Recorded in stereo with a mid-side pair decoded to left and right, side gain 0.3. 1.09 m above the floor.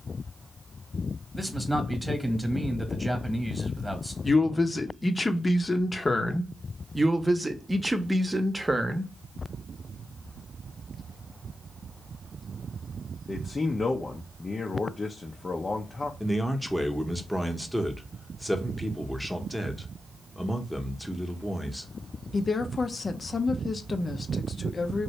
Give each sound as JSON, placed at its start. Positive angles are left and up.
{"t": 1.3, "sound": "a man speaking", "azimuth_deg": 0, "distance_m": 1.3}
{"t": 4.2, "sound": "a man speaking", "azimuth_deg": 40, "distance_m": 0.7}
{"t": 7.0, "sound": "a man speaking", "azimuth_deg": -15, "distance_m": 0.8}
{"t": 13.3, "sound": "a man speaking", "azimuth_deg": 45, "distance_m": 0.6}
{"t": 16.2, "sound": "a man speaking", "azimuth_deg": 5, "distance_m": 0.9}
{"t": 22.3, "sound": "a woman speaking", "azimuth_deg": 55, "distance_m": 0.6}